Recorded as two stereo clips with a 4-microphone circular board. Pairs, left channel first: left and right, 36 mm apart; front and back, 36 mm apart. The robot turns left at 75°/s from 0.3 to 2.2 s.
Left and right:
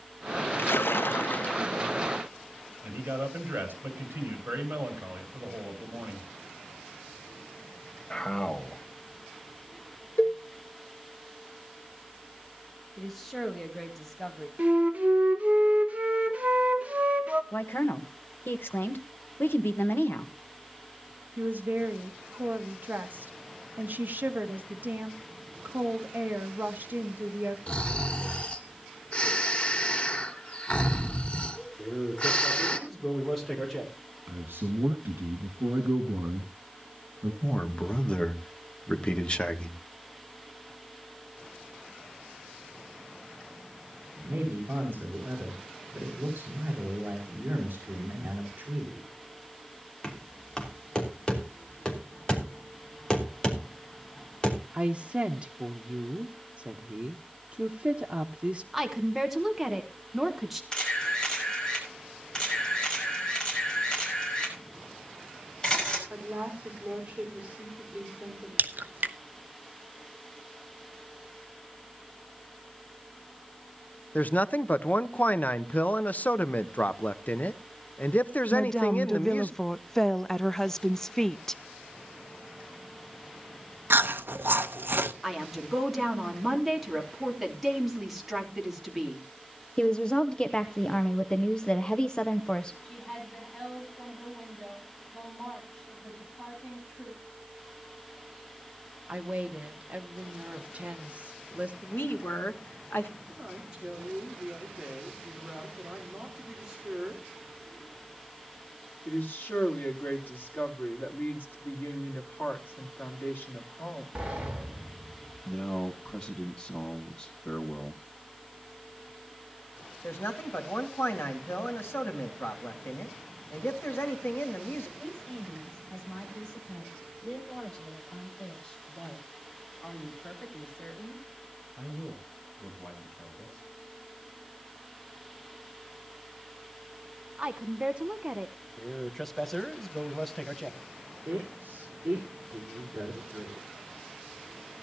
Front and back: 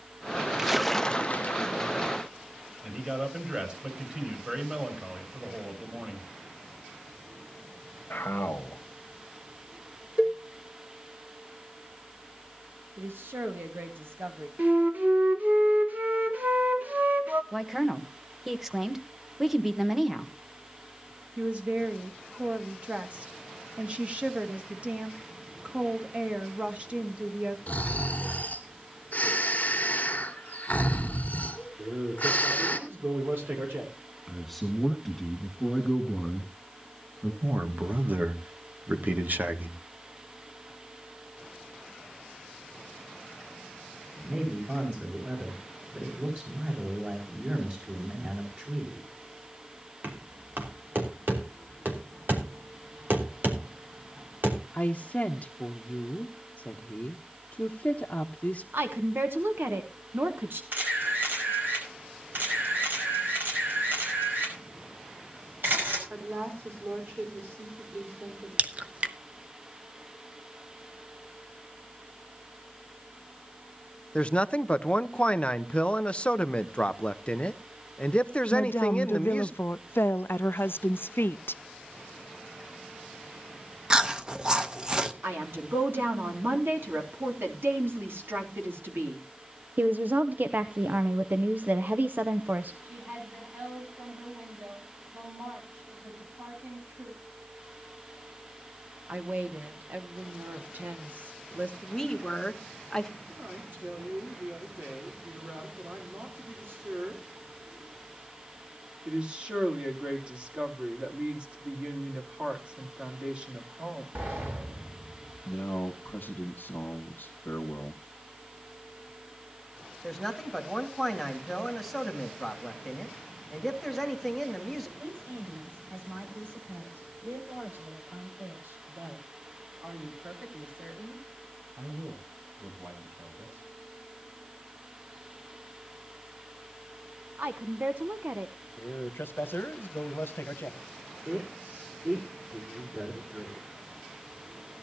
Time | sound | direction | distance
0.6 | a splash | 110° left | 0.6 m
2.8 | a man speaking | 120° right | 4.5 m
8.1 | a man speaking | 25° left | 1.5 m
10.2 | a cowbell | 135° left | 3.5 m
13.0 | a woman speaking | 175° left | 1.6 m
14.6 | a flute | 140° right | 1.3 m
17.5 | a woman speaking | 100° left | 1.2 m
21.4 | a woman speaking | 125° right | 1.7 m
27.7 | snoring | 45° left | 2 m
31.8 | a man speaking | 175° left | 4 m
34.3 | a man speaking | 90° right | 1.9 m
37.4 | a man speaking | 150° left | 1.3 m
44.2 | a man speaking | 130° right | 5 m
50.0 | knocking | 160° left | 3 m
54.7 | a woman speaking | 35° right | 0.8 m
58.7 | a woman speaking | 175° right | 1.4 m
60.7 | a camera shutter | 160° left | 5.5 m
66.1 | a woman speaking | 150° right | 4.5 m
68.6 | a crack | 125° right | 0.9 m
74.2 | a man speaking | 55° left | 0.6 m
78.5 | a woman speaking | 15° left | 0.5 m
83.9 | chewing | 110° right | 0.9 m
85.2 | a woman speaking | 175° right | 3 m
89.8 | a woman speaking | 155° left | 0.7 m
92.8 | a woman speaking | 175° left | 10 m
99.1 | a woman speaking | 140° right | 1.7 m
101.8 | a woman speaking | 80° left | 1.9 m
103.2 | a man speaking | 160° right | 3.5 m
109.0 | a woman speaking | 125° left | 3.5 m
114.2 | a sliding door | 150° right | 3.5 m
115.5 | a man speaking | 30° left | 1.6 m
120.0 | a man speaking | 90° left | 2.5 m
125.0 | a woman speaking | 165° left | 6 m
128.9 | a woman speaking | 150° left | 4.5 m
131.8 | a man speaking | 165° left | 6.5 m
137.4 | a woman speaking | 150° right | 0.8 m
138.8 | a man speaking | 5° left | 1.2 m
141.2 | a woman speaking | 130° right | 3.5 m